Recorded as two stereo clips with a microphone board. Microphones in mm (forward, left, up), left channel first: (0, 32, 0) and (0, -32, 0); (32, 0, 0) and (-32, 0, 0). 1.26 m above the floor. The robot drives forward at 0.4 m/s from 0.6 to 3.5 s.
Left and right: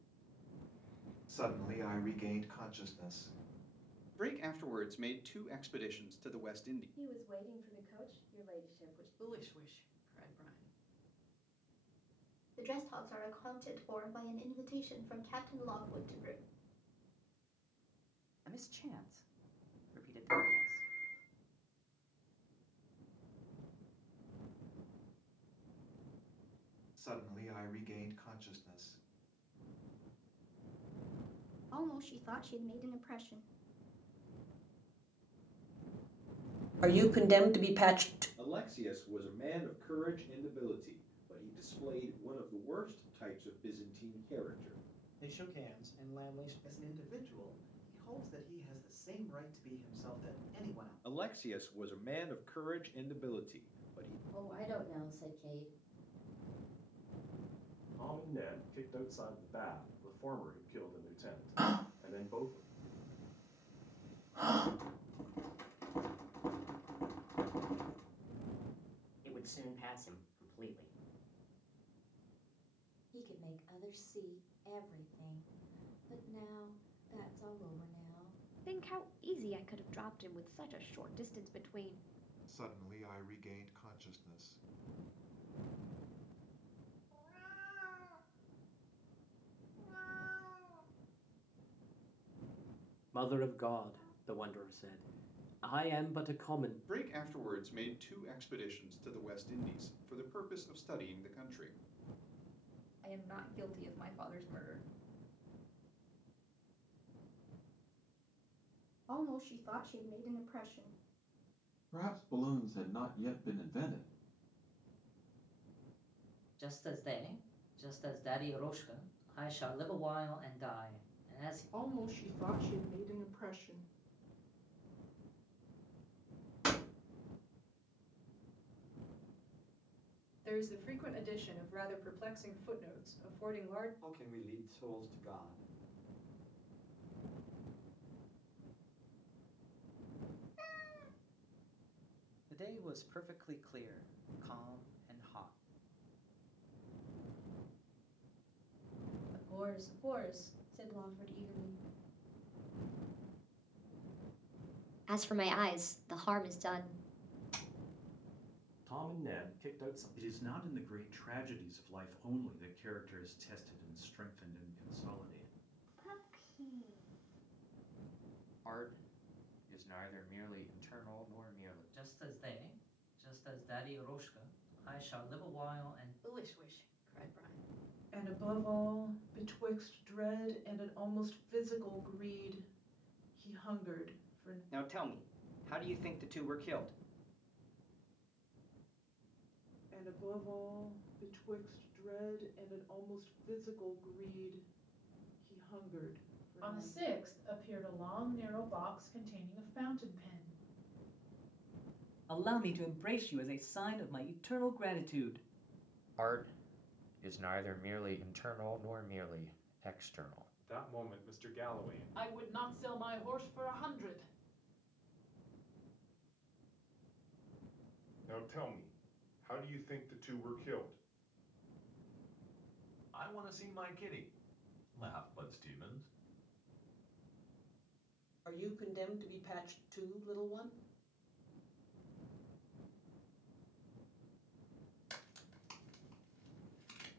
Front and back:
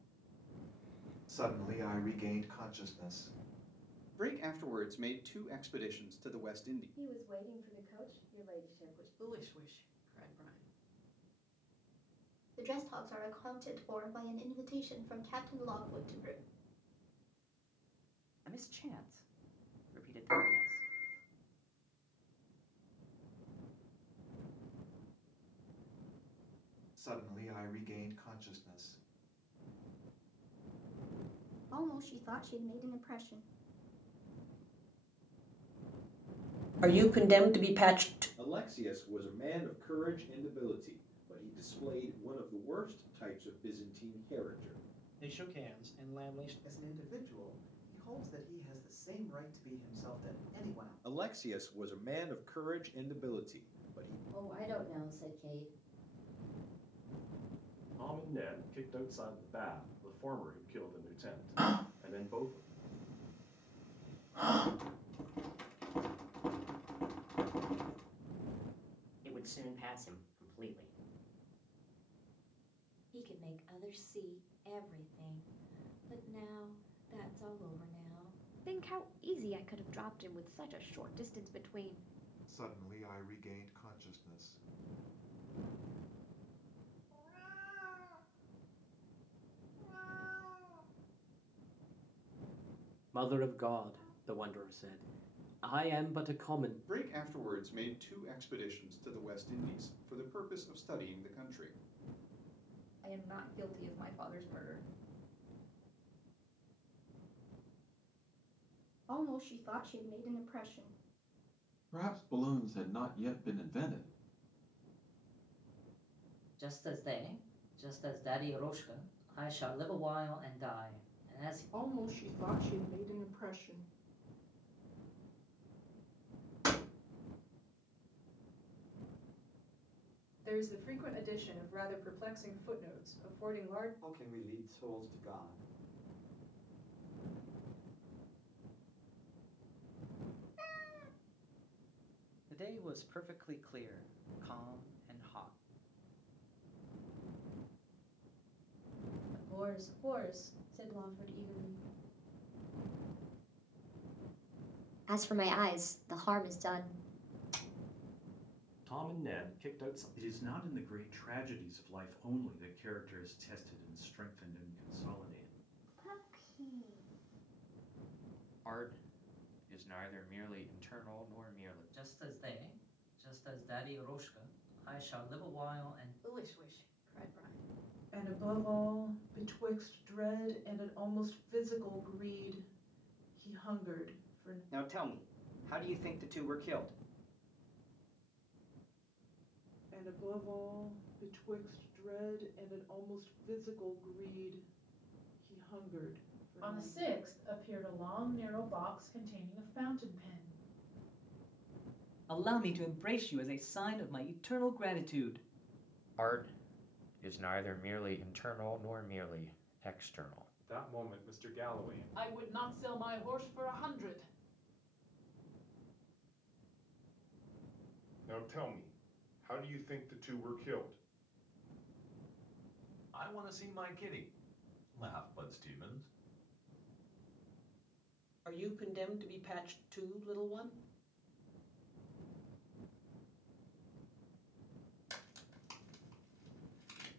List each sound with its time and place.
1.3 s a man speaking: 160° left, 1.8 m; by 3.3 s 165° left, 2.5 m
4.2 s a man speaking: 175° right, 0.8 m
7.0 s a woman speaking: 170° right, 3 m
9.2 s a woman speaking: 170° left, 1.9 m
12.6 s a woman speaking: 145° left, 1.9 m
18.4 s a man speaking: 125° right, 0.7 m
20.3 s a piano: 170° left, 3.5 m
27.0 s a man speaking: 165° left, 2.0 m
31.7 s a woman speaking: 165° right, 0.8 m
36.8 s a woman speaking: 125° right, 0.7 m
38.4 s a man speaking: 155° right, 2.5 m
45.2 s a man speaking: 105° left, 1.3 m
46.6 s a man speaking: 175° right, 3.5 m
51.0 s a man speaking: 150° left, 0.5 m
54.3 s a woman speaking: 170° left, 1.8 m
58.0 s a man speaking: 125° left, 1.2 m
61.6 s a gasp: 130° right, 0.6 m
64.7 s a rattle: 80° left, 0.9 m
69.2 s a man speaking: 135° left, 1.3 m
73.1 s a woman speaking: 110° left, 1.3 m
78.7 s a woman speaking: 145° left, 0.5 m
82.5 s a man speaking: 10° right, 0.7 m
87.1 s a cat meowing: straight behind, 1.4 m
93.1 s a man speaking: 135° left, 0.6 m
96.9 s a man speaking: 175° left, 1.2 m
103.0 s a woman speaking: 165° right, 1.6 m
109.1 s a woman speaking: 135° right, 0.8 m
111.9 s a man speaking: 85° left, 1.0 m
116.6 s a man speaking: 170° left, 1.2 m
121.7 s a woman speaking: 175° right, 3 m
126.6 s a door slam: 170° right, 3.5 m
130.4 s a woman speaking: straight behind, 3.5 m
134.0 s a man speaking: 170° right, 3.5 m
140.6 s a cat meowing: 140° left, 1.0 m
142.5 s a man speaking: 125° right, 0.6 m
149.3 s a woman speaking: 160° right, 1.5 m
155.1 s a woman speaking: 165° right, 0.5 m
157.5 s scissors: 160° left, 2.0 m
158.9 s a man speaking: 100° right, 0.7 m
160.2 s a man speaking: 150° right, 1.2 m
165.9 s a child speaking: 160° right, 1.8 m
168.7 s a man speaking: 80° left, 0.7 m
171.9 s a man speaking: 160° left, 2.5 m
176.2 s a woman speaking: 175° left, 3.5 m
178.1 s a woman speaking: straight behind, 3 m
184.7 s a man speaking: 170° left, 1.0 m
189.9 s a woman speaking: 165° left, 2 m
196.6 s a woman speaking: 170° right, 1.7 m
202.3 s a man speaking: 55° left, 0.6 m
206.2 s a man speaking: 55° right, 0.5 m
210.6 s a man speaking: 170° left, 1.7 m
212.2 s a woman speaking: 160° left, 2 m
218.3 s a man speaking: 135° left, 1.6 m
223.1 s a man speaking: 155° left, 2.5 m
228.4 s a woman speaking: 110° left, 1.3 m
235.1 s a crack: 165° left, 1.8 m